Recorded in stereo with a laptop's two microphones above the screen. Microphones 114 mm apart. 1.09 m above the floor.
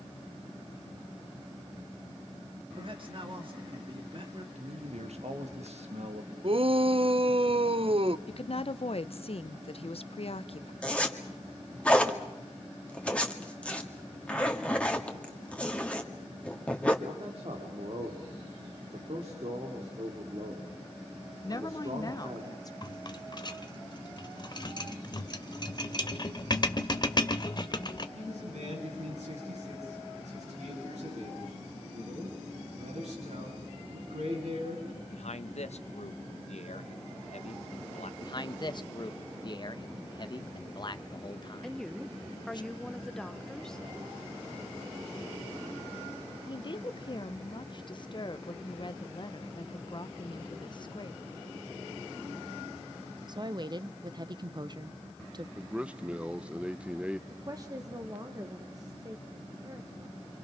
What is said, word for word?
Perhaps now also can be better. Mm, there's always the smell of it. Ooh! He could not avoid seeing that he was preoccupied. Never mind now. He was a man between sixty-six and sixty-eight years of age, little, rather stout, gray hair. Behind this group, the air heavy and black. Behind this group, the air heavy and black the whole time. And you? Are you one of the doctors? He did appear much disturbed when he read the letter that had brought me into this scrape. So I waited with heavy composure to the grist mills in eighteen eighty. The question is no longer whether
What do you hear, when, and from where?
2.8 s a man speaking: 50° right (ahead or behind), 1.8 m
4.5 s a man speaking: 70° right (ahead or behind), 2.0 m
6.4 s a shout: 55° right (ahead or behind), 0.6 m
8.3 s a woman speaking: 55° left (ahead or behind), 0.6 m
10.8 s a zipper: 10° left (ahead or behind), 2 m
17.0 s a man speaking: 60° right (ahead or behind), 2.5 m
21.4 s a woman speaking: 35° left (ahead or behind), 0.5 m
22.8 s a rattle: 40° left (ahead or behind), 1.0 m
28.2 s a man speaking: 80° right, 10 m
35.1 s a man speaking: 70° left (ahead or behind), 1.1 m
38.2 s a man speaking: 40° left (ahead or behind), 0.6 m
41.6 s a woman speaking: 5° left (ahead or behind), 0.5 m
46.5 s a woman speaking: 40° left (ahead or behind), 0.7 m
53.3 s a woman speaking: 40° right (ahead or behind), 0.5 m
55.5 s a man speaking: 10° right (ahead or behind), 0.6 m
57.3 s a woman speaking: 30° right (ahead or behind), 0.9 m